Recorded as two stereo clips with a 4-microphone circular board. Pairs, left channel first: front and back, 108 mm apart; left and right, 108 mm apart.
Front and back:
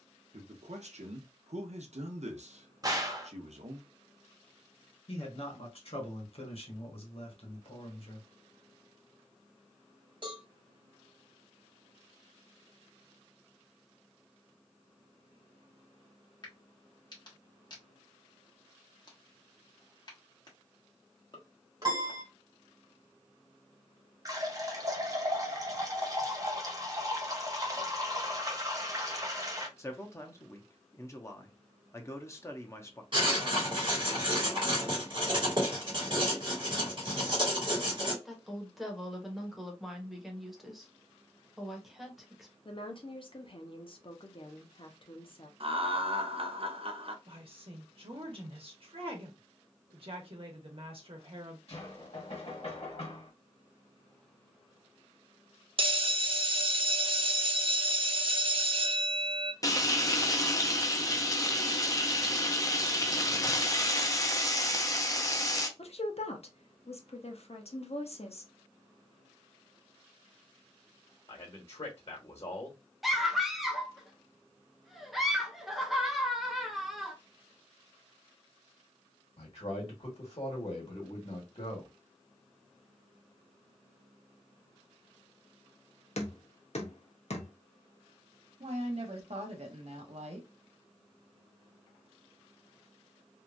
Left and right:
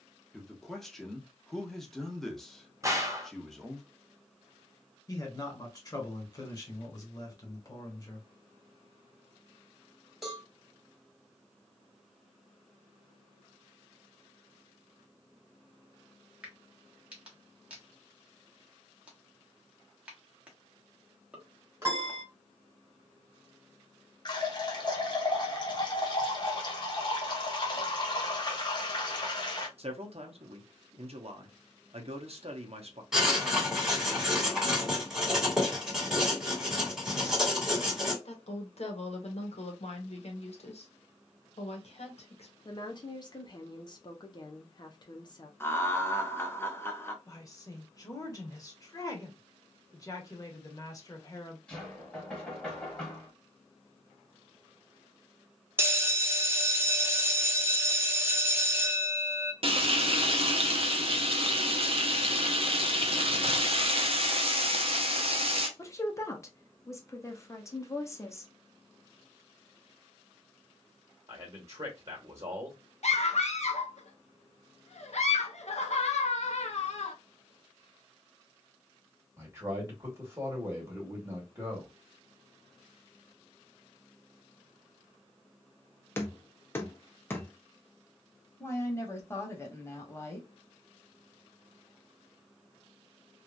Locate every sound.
0.3 s a man speaking: 175° left, 0.8 m
2.8 s a gunshot: 140° right, 0.7 m
5.1 s a man speaking: 35° left, 1.5 m
10.2 s a cowbell: straight behind, 1.2 m
16.4 s a crack: 15° right, 1.2 m
21.8 s a piano: 145° right, 1.7 m
24.2 s a running tap: 130° left, 0.8 m
29.8 s a man speaking: 65° right, 0.7 m
33.1 s writing: 170° right, 1.6 m
38.2 s a woman speaking: 90° left, 1.0 m
42.6 s a woman speaking: 40° left, 0.8 m
45.6 s laughter: 155° left, 0.7 m
47.3 s a woman speaking: 150° left, 1.1 m
51.7 s knocking: 10° left, 1.4 m
55.8 s a bell: 155° right, 0.5 m
59.6 s frying: 60° right, 0.6 m
65.8 s a woman speaking: 25° left, 0.7 m
71.3 s a man speaking: 40° right, 1.3 m
73.0 s a scream: 90° left, 0.9 m
79.4 s a man speaking: 30° right, 1.3 m
86.2 s knocking: 20° left, 0.8 m
88.6 s a woman speaking: 155° left, 1.1 m